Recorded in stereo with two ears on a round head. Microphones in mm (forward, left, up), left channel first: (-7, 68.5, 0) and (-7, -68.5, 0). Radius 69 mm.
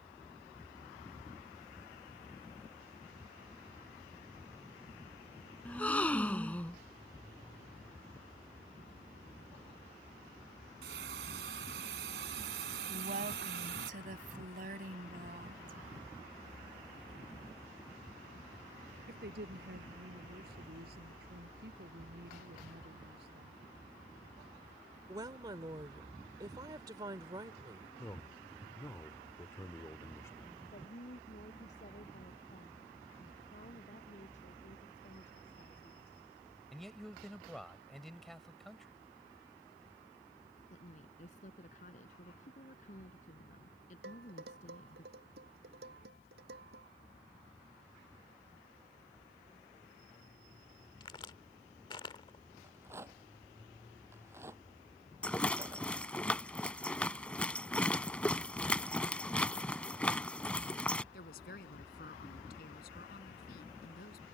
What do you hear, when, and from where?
5.7 s a gasp: 10° left (ahead or behind)
10.8 s a hiss: 75° right (ahead or behind)
12.9 s a woman speaking: 55° right (ahead or behind)
19.1 s a woman speaking: 70° right (ahead or behind)
25.1 s a woman speaking: 25° right (ahead or behind)
28.0 s a man speaking: 15° left (ahead or behind)
30.7 s a woman speaking: 50° left (ahead or behind)
36.7 s a man speaking: centre (ahead or behind)
40.7 s a woman speaking: 50° left (ahead or behind)
44.0 s dishes clattering: 70° right (ahead or behind)
51.0 s a crack: 30° left (ahead or behind)
52.6 s a rattle: 15° right (ahead or behind)
55.2 s a rattle: 10° left (ahead or behind)
61.1 s a woman speaking: 70° left (ahead or behind)